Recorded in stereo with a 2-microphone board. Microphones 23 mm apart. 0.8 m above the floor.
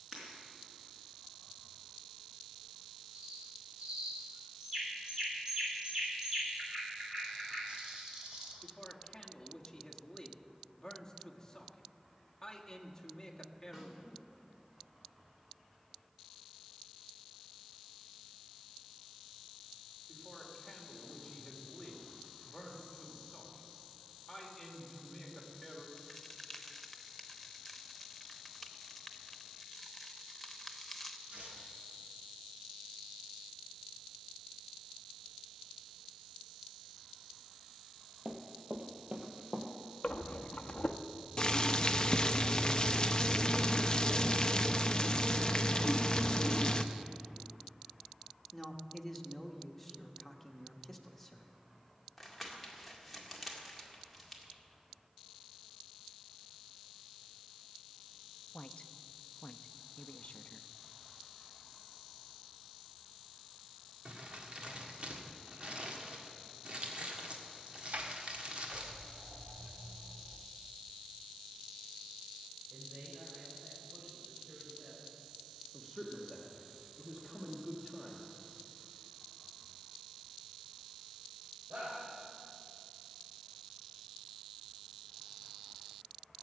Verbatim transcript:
Before a candle which he has lit burns through the socket, I aim to make a pair of Before a candle which he has lit burns through the socket, I aim to make a pair of No, it is no use your cocking your pistol, sir. Quite, quite, he reassured her. In vain I ransacked the bushes for curious evidence. I'm certain of that. It has come in good time.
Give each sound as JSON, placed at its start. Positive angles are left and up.
{"t": 0.1, "sound": "breaking glass", "side_deg": -10, "distance_m": 4.5}
{"t": 3.1, "sound": "a bird", "side_deg": -35, "distance_m": 3.0}
{"t": 8.6, "sound": "a man speaking", "side_deg": 15, "distance_m": 1.5}
{"t": 13.7, "sound": "a snare drum", "side_deg": -15, "distance_m": 3.0}
{"t": 20.1, "sound": "a man speaking", "side_deg": 5, "distance_m": 3.0}
{"t": 26.0, "sound": "a crack", "side_deg": 5, "distance_m": 0.7}
{"t": 31.3, "sound": "tearing paper", "side_deg": -65, "distance_m": 4.5}
{"t": 38.2, "sound": "running footsteps", "side_deg": -35, "distance_m": 1.6}
{"t": 40.0, "sound": "breathing", "side_deg": 45, "distance_m": 0.7}
{"t": 41.4, "sound": "boiling", "side_deg": 25, "distance_m": 0.6}
{"t": 48.5, "sound": "a man speaking", "side_deg": 5, "distance_m": 1.3}
{"t": 52.2, "sound": "crumpling", "side_deg": -5, "distance_m": 1.8}
{"t": 58.5, "sound": "a woman speaking", "side_deg": 40, "distance_m": 0.6}
{"t": 64.0, "sound": "crumpling", "side_deg": -50, "distance_m": 1.6}
{"t": 67.9, "sound": "a sliding door", "side_deg": -65, "distance_m": 1.1}
{"t": 72.7, "sound": "a man speaking", "side_deg": -60, "distance_m": 3.0}
{"t": 75.7, "sound": "a man speaking", "side_deg": -10, "distance_m": 1.4}
{"t": 81.7, "sound": "a shout", "side_deg": -70, "distance_m": 3.0}